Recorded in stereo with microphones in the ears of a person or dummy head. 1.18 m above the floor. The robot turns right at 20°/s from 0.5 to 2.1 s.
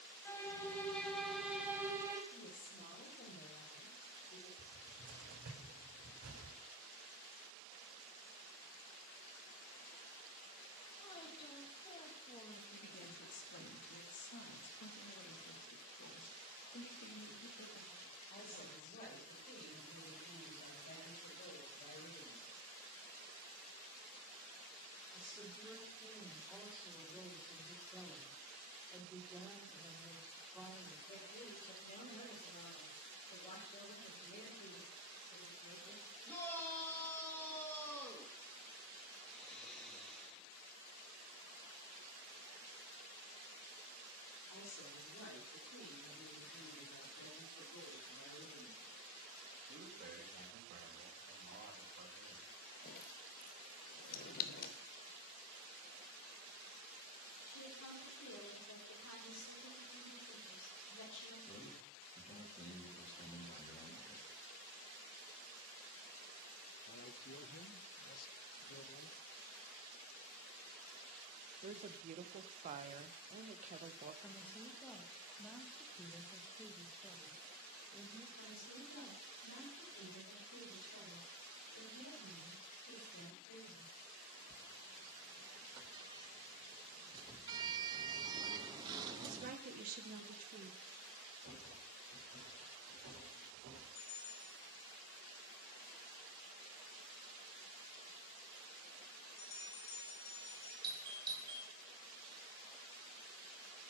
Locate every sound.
0.2 s a violin: 160° left, 1.1 m; by 2.2 s 165° right, 1.1 m
2.3 s a woman speaking: 55° left (ahead or behind), 3.5 m
4.6 s a cupboard door: 65° right (ahead or behind), 5 m
11.0 s a woman speaking: 30° left (ahead or behind), 2 m
12.7 s a woman speaking: 60° left (ahead or behind), 2 m
18.3 s a woman speaking: 50° left (ahead or behind), 5 m
25.1 s a woman speaking: 5° right (ahead or behind), 3 m
31.1 s a woman speaking: 40° left (ahead or behind), 5 m
36.3 s a shout: 10° left (ahead or behind), 2 m
39.3 s snoring: 5° left (ahead or behind), 1.3 m
44.5 s a woman speaking: 65° left (ahead or behind), 3 m
49.7 s a man speaking: 50° right (ahead or behind), 2.0 m
52.9 s dripping: 50° left (ahead or behind), 0.8 m
57.5 s a woman speaking: 75° left (ahead or behind), 4.5 m
61.5 s a man speaking: 35° left (ahead or behind), 2.0 m
66.9 s a man speaking: 50° left (ahead or behind), 0.7 m
71.6 s a woman speaking: 35° right (ahead or behind), 0.7 m
74.2 s a woman speaking: 15° left (ahead or behind), 1.6 m
78.4 s a woman speaking: 85° left, 4.5 m
84.5 s a sliding door: 20° right (ahead or behind), 0.5 m
89.2 s a woman speaking: 50° right (ahead or behind), 0.8 m
91.5 s a rattle: 70° right (ahead or behind), 4.5 m
94.0 s a bell: 75° left (ahead or behind), 2 m
100.8 s a doorbell: 20° right (ahead or behind), 1.0 m